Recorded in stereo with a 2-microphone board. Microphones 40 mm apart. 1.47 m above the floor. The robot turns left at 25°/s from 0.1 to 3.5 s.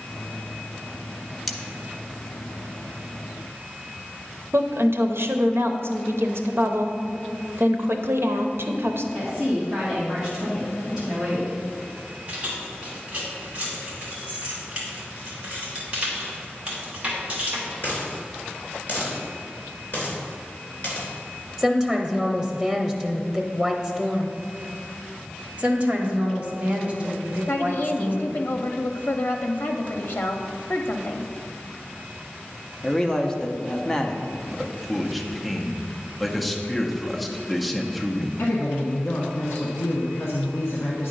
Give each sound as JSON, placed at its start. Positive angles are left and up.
{"t": 1.5, "sound": "cutlery clinking", "side_deg": 5, "distance_m": 0.7}
{"t": 4.5, "sound": "a woman speaking", "side_deg": -75, "distance_m": 0.7}
{"t": 9.1, "sound": "a woman speaking", "side_deg": -15, "distance_m": 1.9}
{"t": 12.3, "sound": "keys jangling", "side_deg": -30, "distance_m": 1.8}
{"t": 17.8, "sound": "a dropped coin", "side_deg": 45, "distance_m": 2.5}
{"t": 21.6, "sound": "a woman speaking", "side_deg": 0, "distance_m": 0.5}
{"t": 25.6, "sound": "a woman speaking", "side_deg": -25, "distance_m": 1.3}
{"t": 27.5, "sound": "a woman speaking", "side_deg": 55, "distance_m": 0.5}
{"t": 32.8, "sound": "a man speaking", "side_deg": 15, "distance_m": 0.7}
{"t": 34.5, "sound": "a man speaking", "side_deg": 0, "distance_m": 0.9}
{"t": 38.4, "sound": "a woman speaking", "side_deg": 70, "distance_m": 1.2}